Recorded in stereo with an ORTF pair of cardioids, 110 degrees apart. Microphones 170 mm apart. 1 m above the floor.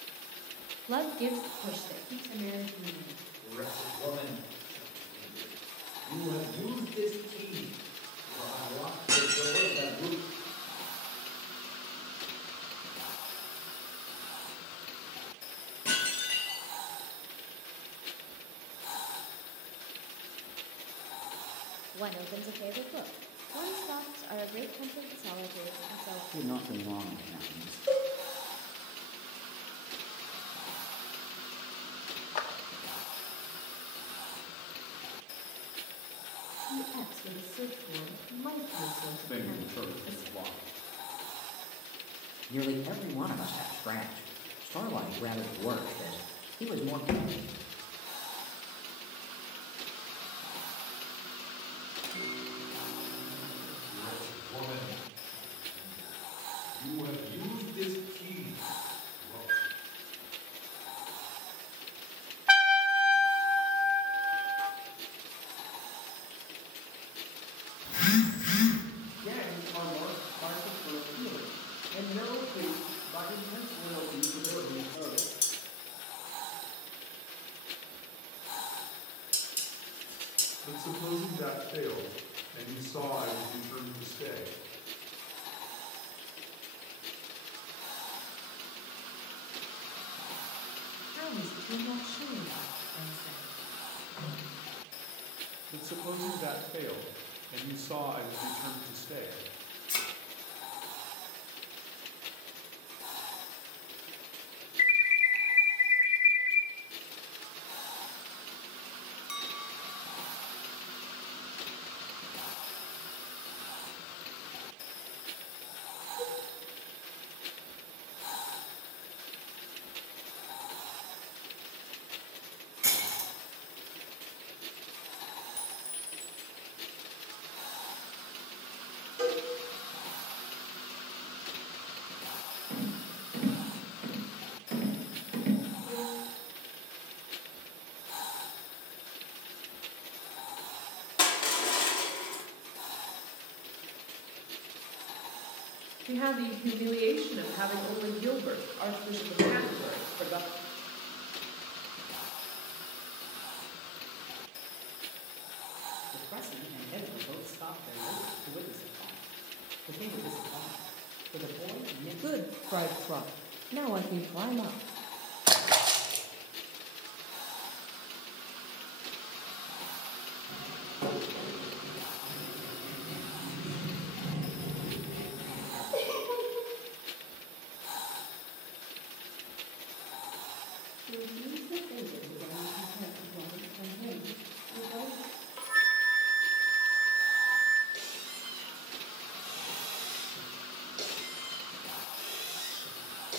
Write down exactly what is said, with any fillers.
Love gives the push that keeps a marriage moving. Wretched woman, you have used this key, for I locked the door of that roof. One opens a favorite book. One's thoughts are a great comfort to solitude and self. You're not been wrong, happens. The X with a switchboard might be a source of power. Nearly every one of us had a scratch. Starlight rather worked as he was more connected. You have used this key. Gangs are more artificial healing, and no priest but intense loyalty to their own code. But supposing that failed, and you saw I was determined to stay, you're not sure, I said. But supposing that failed, and you saw I was determined to stay. We had the humiliation of having only Gilbert, Archbishop of Canterbury, forgotten. The President and Edward both stopped their work to witness the call. The king was disappointed, for the boy and good, cried Trump. Now I can climb up.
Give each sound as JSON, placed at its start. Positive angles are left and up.
{"t": 0.9, "sound": "a woman speaking", "azimuth_deg": -55, "distance_m": 0.6}
{"t": 3.4, "sound": "a man speaking", "azimuth_deg": 5, "distance_m": 3.0}
{"t": 9.1, "sound": "dishes clattering", "azimuth_deg": -20, "distance_m": 1.7}
{"t": 15.8, "sound": "dishes clattering", "azimuth_deg": 10, "distance_m": 2.5}
{"t": 21.9, "sound": "a woman speaking", "azimuth_deg": -65, "distance_m": 0.6}
{"t": 26.3, "sound": "a man speaking", "azimuth_deg": -10, "distance_m": 0.8}
{"t": 27.9, "sound": "a cowbell", "azimuth_deg": -5, "distance_m": 2.5}
{"t": 32.4, "sound": "a clap", "azimuth_deg": 45, "distance_m": 0.7}
{"t": 36.6, "sound": "a woman speaking", "azimuth_deg": 65, "distance_m": 0.9}
{"t": 39.3, "sound": "a man speaking", "azimuth_deg": 20, "distance_m": 2.0}
{"t": 42.5, "sound": "a man speaking", "azimuth_deg": 25, "distance_m": 1.2}
{"t": 47.1, "sound": "a thud", "azimuth_deg": 50, "distance_m": 1.5}
{"t": 52.0, "sound": "a microwave", "azimuth_deg": -20, "distance_m": 1.1}
{"t": 53.9, "sound": "a man speaking", "azimuth_deg": 15, "distance_m": 3.5}
{"t": 59.5, "sound": "a flute", "azimuth_deg": -65, "distance_m": 1.7}
{"t": 62.5, "sound": "a trumpet", "azimuth_deg": -5, "distance_m": 0.8}
{"t": 67.8, "sound": "a phone buzzing", "azimuth_deg": 45, "distance_m": 1.3}
{"t": 69.2, "sound": "a man speaking", "azimuth_deg": 35, "distance_m": 1.5}
{"t": 74.2, "sound": "dishes clattering", "azimuth_deg": 35, "distance_m": 1.7}
{"t": 79.3, "sound": "dishes clattering", "azimuth_deg": -10, "distance_m": 1.6}
{"t": 80.6, "sound": "a man speaking", "azimuth_deg": 20, "distance_m": 3.0}
{"t": 91.2, "sound": "a woman speaking", "azimuth_deg": 70, "distance_m": 1.1}
{"t": 94.2, "sound": "a snare drum", "azimuth_deg": 0, "distance_m": 3.5}
{"t": 95.7, "sound": "a man speaking", "azimuth_deg": -35, "distance_m": 1.1}
{"t": 99.9, "sound": "a thud", "azimuth_deg": 25, "distance_m": 1.7}
{"t": 104.8, "sound": "an alarm", "azimuth_deg": 35, "distance_m": 0.6}
{"t": 109.3, "sound": "a clink", "azimuth_deg": -5, "distance_m": 1.0}
{"t": 116.2, "sound": "a cowbell", "azimuth_deg": 30, "distance_m": 2.5}
{"t": 122.8, "sound": "breaking glass", "azimuth_deg": -15, "distance_m": 0.8}
{"t": 125.6, "sound": "a clink", "azimuth_deg": 5, "distance_m": 2.5}
{"t": 129.2, "sound": "a cowbell", "azimuth_deg": -40, "distance_m": 3.0}
{"t": 132.7, "sound": "a rattle", "azimuth_deg": -55, "distance_m": 1.1}
{"t": 135.8, "sound": "a violin", "azimuth_deg": -10, "distance_m": 3.0}
{"t": 141.2, "sound": "crushing", "azimuth_deg": 25, "distance_m": 1.5}
{"t": 146.1, "sound": "a woman speaking", "azimuth_deg": -65, "distance_m": 1.2}
{"t": 149.4, "sound": "a snare drum", "azimuth_deg": -50, "distance_m": 2.0}
{"t": 156.1, "sound": "a man speaking", "azimuth_deg": -35, "distance_m": 1.2}
{"t": 162.2, "sound": "a woman speaking", "azimuth_deg": -30, "distance_m": 0.6}
{"t": 165.5, "sound": "a splash", "azimuth_deg": -25, "distance_m": 0.7}
{"t": 170.5, "sound": "cutlery clinking", "azimuth_deg": -55, "distance_m": 2.5}
{"t": 175.9, "sound": "a giggle", "azimuth_deg": 15, "distance_m": 3.5}
{"t": 181.0, "sound": "a woman speaking", "azimuth_deg": -40, "distance_m": 2.0}
{"t": 185.2, "sound": "a flute", "azimuth_deg": -15, "distance_m": 0.9}
{"t": 187.9, "sound": "a squeak", "azimuth_deg": -50, "distance_m": 3.0}